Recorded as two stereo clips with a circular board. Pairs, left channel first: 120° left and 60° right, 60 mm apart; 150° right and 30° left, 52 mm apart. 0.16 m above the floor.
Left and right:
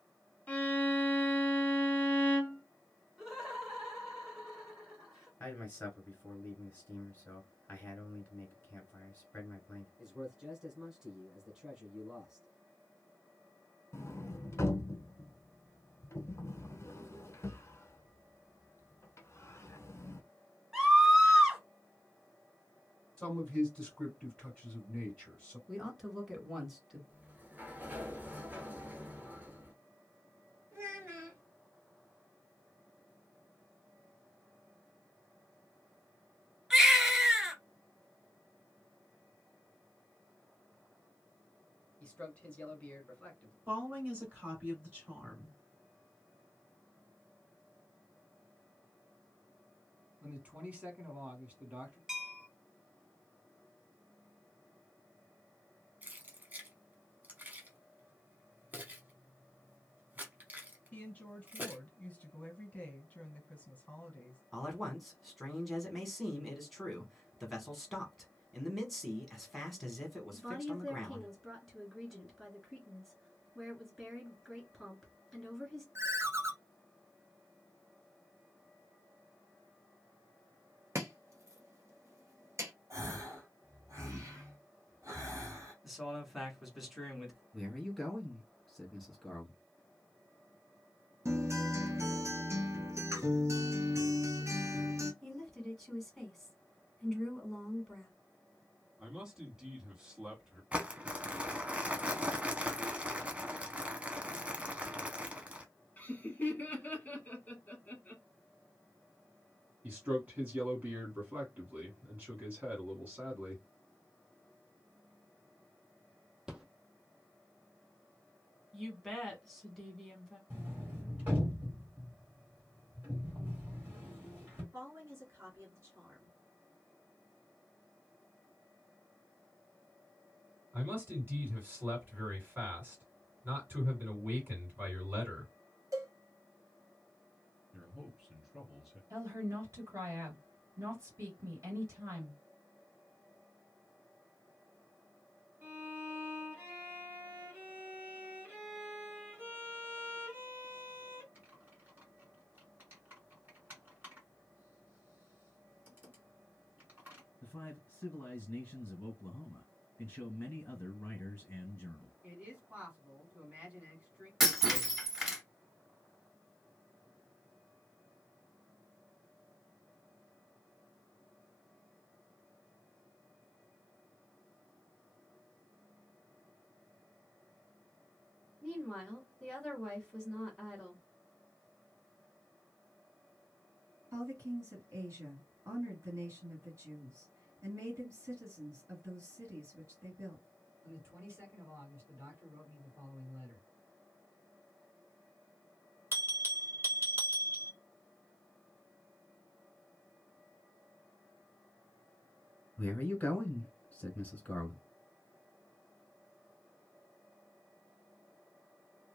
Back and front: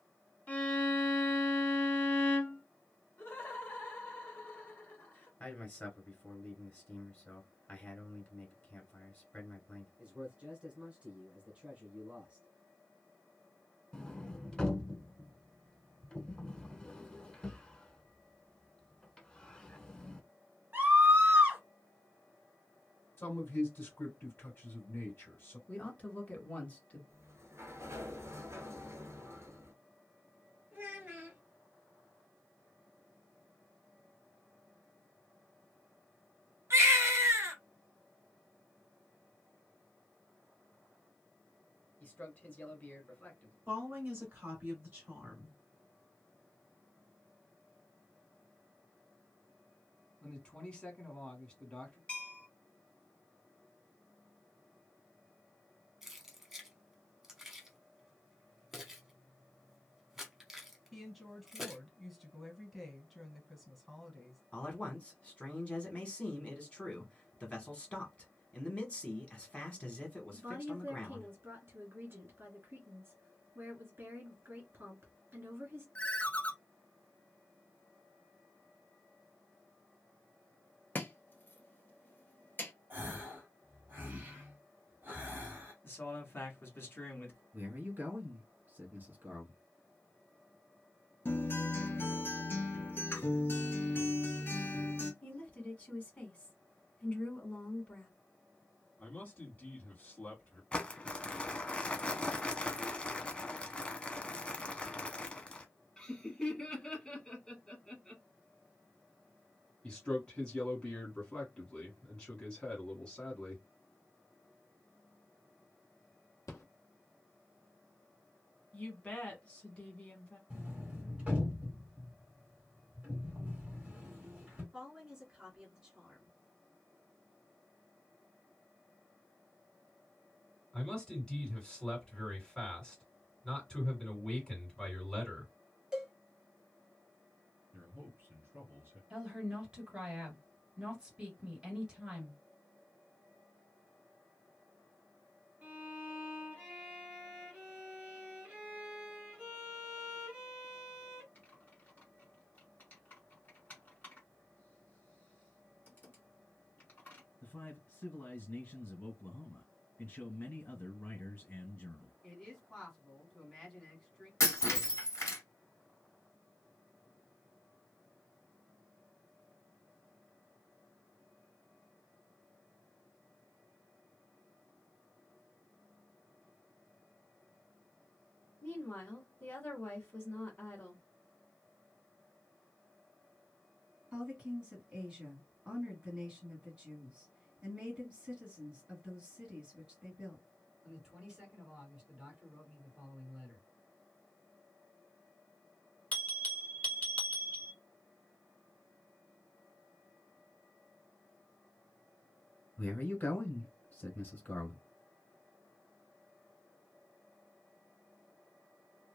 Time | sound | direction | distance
0.5 | a violin | 170° left | 0.6 m
3.2 | laughter | 135° right | 1.9 m
5.4 | a man speaking | 170° left | 1.3 m
10.0 | a man speaking | 5° left | 1.1 m
13.9 | a sliding door | 140° left | 0.6 m
20.7 | a scream | 10° left | 2 m
23.2 | a man speaking | 165° right | 1.9 m
25.7 | a man speaking | 140° right | 1.3 m
27.1 | a sliding door | straight ahead | 0.8 m
30.7 | a child speaking | 25° right | 1.9 m
36.7 | a baby crying | 15° left | 1.8 m
42.0 | a man speaking | 175° left | 1.2 m
43.7 | a woman speaking | 10° right | 2 m
50.2 | a man speaking | 100° right | 1.1 m
52.1 | a bell | 130° right | 0.9 m
56.0 | keys jangling | 45° right | 0.8 m
60.9 | a woman speaking | 120° left | 1.1 m
64.5 | a man speaking | 155° right | 1.0 m
70.3 | a woman speaking | 20° left | 1.8 m
76.0 | a ringtone | 90° right | 0.7 m
81.0 | chopping | 100° right | 1.3 m
82.9 | a gasp | 25° right | 1.6 m
85.8 | a man speaking | 150° right | 1.3 m
87.5 | a man speaking | 30° left | 1.6 m
91.2 | a guitar | 100° right | 1.0 m
95.2 | a woman speaking | 160° right | 1.4 m
99.0 | a man speaking | 130° right | 1.6 m
100.7 | crumpling | 105° right | 0.6 m
106.0 | laughter | 145° left | 1.7 m
109.8 | a man speaking | 90° right | 1.2 m
116.5 | a rattle | 140° right | 1.1 m
118.7 | a woman speaking | 160° right | 1.0 m
120.5 | a sliding door | 25° right | 2 m
124.7 | a woman speaking | 40° right | 1.6 m
130.7 | a man speaking | 80° right | 1.9 m
135.9 | a cowbell | 45° right | 1.3 m
137.7 | a man speaking | 15° left | 2 m
139.1 | a woman speaking | 40° right | 2 m
145.6 | a violin | 25° right | 1.7 m
151.3 | typing on a keyboard | 105° right | 1.5 m
157.4 | a man speaking | 165° left | 1.6 m
162.2 | a man speaking | 90° right | 1.3 m
164.4 | breaking glass | 145° right | 1.6 m
178.6 | a woman speaking | 165° right | 1.3 m
184.1 | a woman speaking | 40° right | 2 m
190.8 | a man speaking | 45° right | 2.5 m
196.1 | a bell | 95° right | 1.0 m
202.8 | a man speaking | 170° left | 1.4 m